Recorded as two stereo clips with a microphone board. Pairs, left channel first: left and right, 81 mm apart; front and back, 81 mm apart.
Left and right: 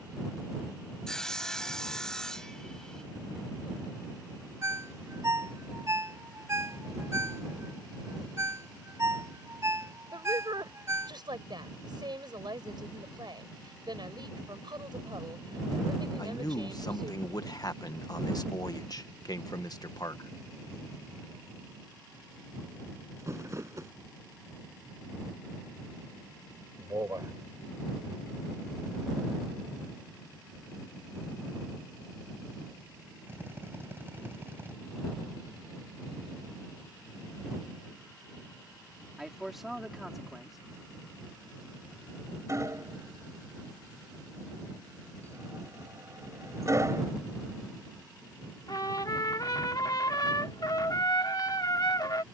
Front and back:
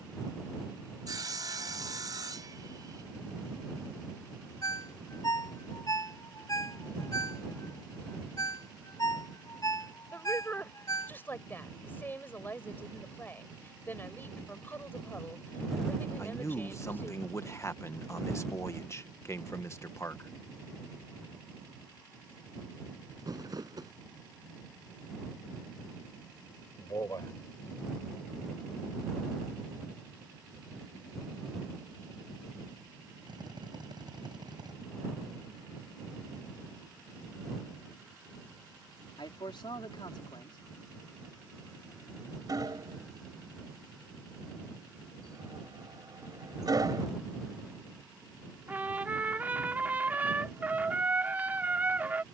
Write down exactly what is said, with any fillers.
The river, just like that, the same as Eliza did in the play. Then I leap from puddle to puddle. I knew something would happen on this voyage, came from Mister Parker. Boa. I foresaw the consequence.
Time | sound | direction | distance
1.1 | sawing | 170° left | ?
4.6 | a ringtone | 40° right | ?
10.1 | a woman speaking | 65° right | ?
16.2 | a man speaking | 55° left | ?
23.2 | crumpling | 140° right | ?
26.8 | a man speaking | 45° right | ?
33.3 | a drill | 150° right | ?
39.2 | a man speaking | 5° right | ?
42.5 | hammering | 140° right | ?
48.7 | a trumpet | 115° left | ?